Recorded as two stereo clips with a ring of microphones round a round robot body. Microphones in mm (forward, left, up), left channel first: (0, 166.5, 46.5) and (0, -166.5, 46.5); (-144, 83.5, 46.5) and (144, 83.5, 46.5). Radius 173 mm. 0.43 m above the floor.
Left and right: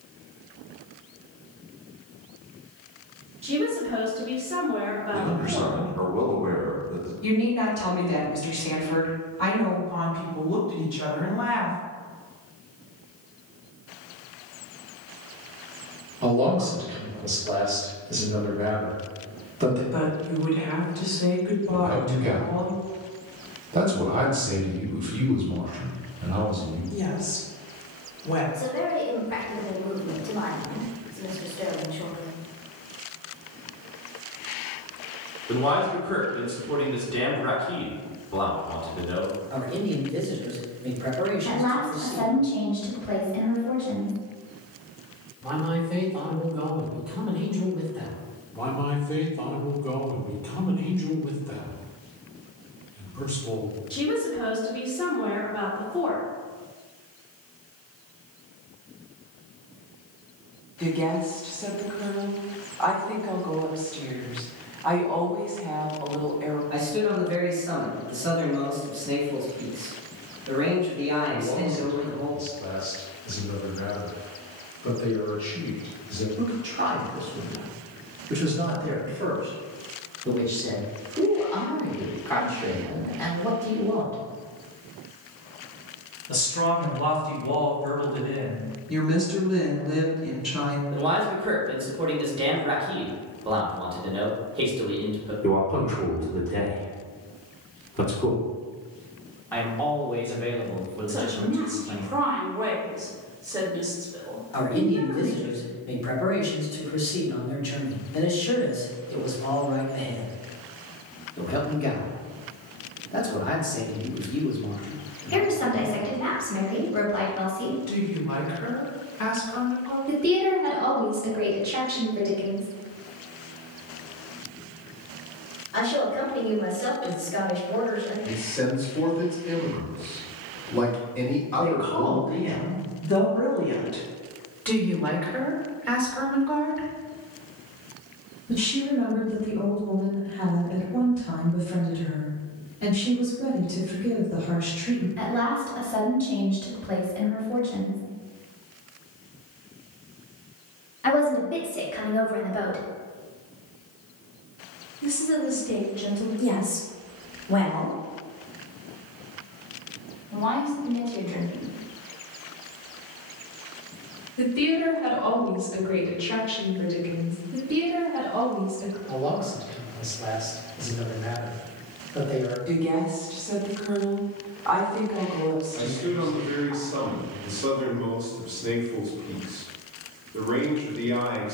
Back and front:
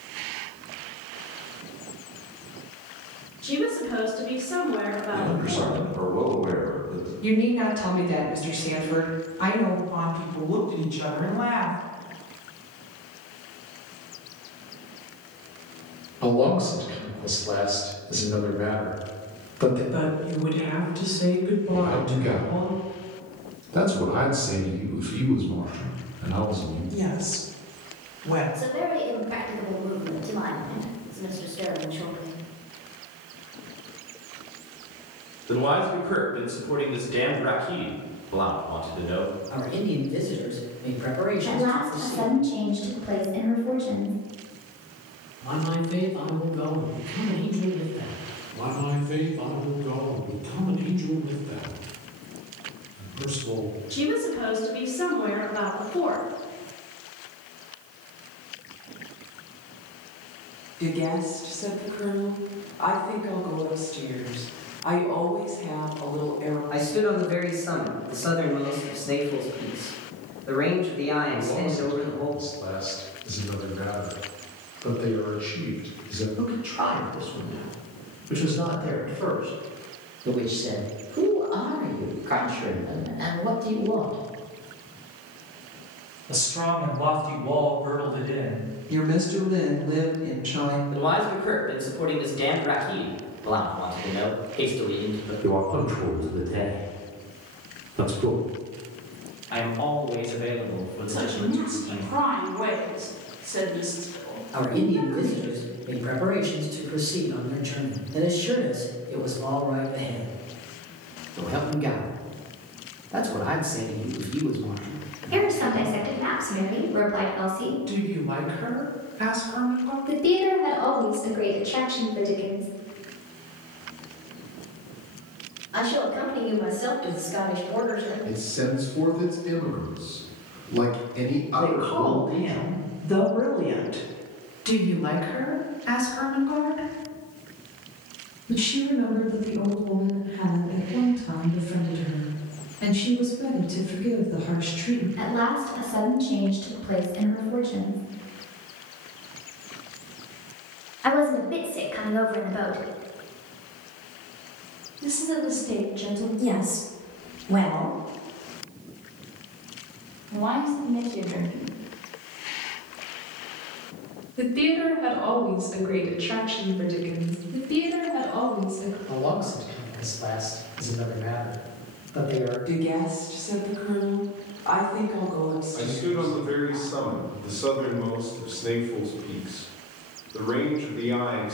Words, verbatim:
She was supposed to be somewhere about I understand, are well aware that... You need not tell me that, Mister Sanford. I know the pond people looked at each other and laughed. How long such must last is another matter. But, the, but you would have to say goodbye to God. That's what I'd say to you if you was Marcia and I was you. Yes. Well. It's a very impracticable movement to my mind, as Mister Sterling children. Then why has McCurk been supporting this damned Rakeen? Blount wanted to know. Our Indian visitors made preparations. At last, a sudden change took place in her fortunes. By my faith, I will go and become an angel with them. By my faith, I will go and become an angel with them. And Percival. She was supposed to be somewhere about the fort. The guest, said the colonel. I think I'll go upstairs. I always have a little arrow. I stood on the very summit, the southernmost of Snæfell's Peaks. The range of the eye extends over the whole. Last is another matter, but they are achieved. Is that who can try this one now, which was not there at first? The witch said, "Who are you, countryman, and what do you want?" A strong and lofty wall girdled it in. Your Mister Lin lived in China. Then why has McCurk been supporting this damned Rakeen? Blount wanted to know, hastily into the... You are punctual to the day. That's good. I am always available for such nasty, prying ways, said Missus Bill. Our Indian visitors made preparations to proceed on their journey, and assured us it was all right ahead. So help me God. That's what I'd say to you if you was Martin. Here are some dissected maps, Mary, replied Elsie. Do you like her? asked Ermengarde. The theater had always a great attraction for Dickens. I shall accompany you myself to the Scottish borders. It sends forth its immigrants, like any other. They call him the Brilliant. Do you like her? asked Ermengarde. But she remembered that the old woman had at one time befriended her, and she was ready to forgive the harsh treatment. At last, a sudden change took place in her fortunes. I wasn't a bit sick coming over in the boat. This is a mistake, gentlemen. Yes. Well? Why is it the next year drinking? The theater had always a great attraction for Dickens. The theater had always a... How long such companies last is another matter. But they are... The guest, said the colonel. I think I'll go upstairs. I stood on the very summit, the southernmost of Snæfell's Peaks. The range of the eye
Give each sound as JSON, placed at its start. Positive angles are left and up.
{"t": 3.4, "sound": "a woman speaking", "azimuth_deg": -100, "distance_m": 1.0}
{"t": 5.1, "sound": "a man speaking", "azimuth_deg": 15, "distance_m": 1.1}
{"t": 7.2, "sound": "a woman speaking", "azimuth_deg": 115, "distance_m": 1.9}
{"t": 9.9, "sound": "a woman speaking", "azimuth_deg": 135, "distance_m": 1.1}
{"t": 16.2, "sound": "a man speaking", "azimuth_deg": -110, "distance_m": 1.1}
{"t": 19.9, "sound": "a woman speaking", "azimuth_deg": 120, "distance_m": 1.7}
{"t": 21.7, "sound": "a man speaking", "azimuth_deg": -40, "distance_m": 1.0}
{"t": 26.9, "sound": "a woman speaking", "azimuth_deg": 145, "distance_m": 1.1}
{"t": 28.5, "sound": "a woman speaking", "azimuth_deg": 50, "distance_m": 0.9}
{"t": 35.5, "sound": "a man speaking", "azimuth_deg": 145, "distance_m": 1.4}
{"t": 39.5, "sound": "a man speaking", "azimuth_deg": -155, "distance_m": 1.0}
{"t": 41.4, "sound": "a woman speaking", "azimuth_deg": 95, "distance_m": 2.0}
{"t": 45.4, "sound": "a man speaking", "azimuth_deg": -175, "distance_m": 1.6}
{"t": 48.5, "sound": "a man speaking", "azimuth_deg": 15, "distance_m": 0.8}
{"t": 53.9, "sound": "a woman speaking", "azimuth_deg": 150, "distance_m": 1.3}
{"t": 60.8, "sound": "a woman speaking", "azimuth_deg": 170, "distance_m": 0.9}
{"t": 66.7, "sound": "a man speaking", "azimuth_deg": -115, "distance_m": 1.1}
{"t": 71.3, "sound": "a man speaking", "azimuth_deg": 95, "distance_m": 1.2}
{"t": 76.4, "sound": "a man speaking", "azimuth_deg": -80, "distance_m": 0.9}
{"t": 80.2, "sound": "a man speaking", "azimuth_deg": 15, "distance_m": 1.1}
{"t": 86.3, "sound": "a man speaking", "azimuth_deg": 65, "distance_m": 2.0}
{"t": 88.9, "sound": "a woman speaking", "azimuth_deg": -5, "distance_m": 1.4}
{"t": 90.9, "sound": "a man speaking", "azimuth_deg": -135, "distance_m": 0.7}
{"t": 95.4, "sound": "a man speaking", "azimuth_deg": 40, "distance_m": 1.5}
{"t": 99.5, "sound": "a man speaking", "azimuth_deg": 170, "distance_m": 0.8}
{"t": 101.1, "sound": "a woman speaking", "azimuth_deg": -20, "distance_m": 0.8}
{"t": 104.5, "sound": "a man speaking", "azimuth_deg": 75, "distance_m": 1.2}
{"t": 111.4, "sound": "a man speaking", "azimuth_deg": 75, "distance_m": 0.8}
{"t": 115.3, "sound": "a woman speaking", "azimuth_deg": 40, "distance_m": 1.2}
{"t": 117.9, "sound": "a woman speaking", "azimuth_deg": 65, "distance_m": 1.7}
{"t": 120.1, "sound": "a woman speaking", "azimuth_deg": -110, "distance_m": 0.9}
{"t": 125.7, "sound": "a woman speaking", "azimuth_deg": 70, "distance_m": 2.0}
{"t": 128.2, "sound": "a man speaking", "azimuth_deg": 170, "distance_m": 1.5}
{"t": 131.6, "sound": "a woman speaking", "azimuth_deg": 105, "distance_m": 0.9}
{"t": 134.7, "sound": "a woman speaking", "azimuth_deg": 175, "distance_m": 1.1}
{"t": 138.5, "sound": "a woman speaking", "azimuth_deg": 140, "distance_m": 1.6}
{"t": 145.2, "sound": "a woman speaking", "azimuth_deg": 170, "distance_m": 1.5}
{"t": 151.0, "sound": "a woman speaking", "azimuth_deg": 100, "distance_m": 0.8}
{"t": 155.0, "sound": "a woman speaking", "azimuth_deg": 70, "distance_m": 1.9}
{"t": 156.4, "sound": "a woman speaking", "azimuth_deg": 125, "distance_m": 2.0}
{"t": 160.3, "sound": "a woman speaking", "azimuth_deg": 50, "distance_m": 1.1}
{"t": 164.4, "sound": "a woman speaking", "azimuth_deg": 85, "distance_m": 1.8}
{"t": 167.5, "sound": "a woman speaking", "azimuth_deg": -120, "distance_m": 1.1}
{"t": 169.1, "sound": "a man speaking", "azimuth_deg": 175, "distance_m": 0.8}
{"t": 172.7, "sound": "a woman speaking", "azimuth_deg": -170, "distance_m": 1.3}
{"t": 175.7, "sound": "a man speaking", "azimuth_deg": -85, "distance_m": 0.7}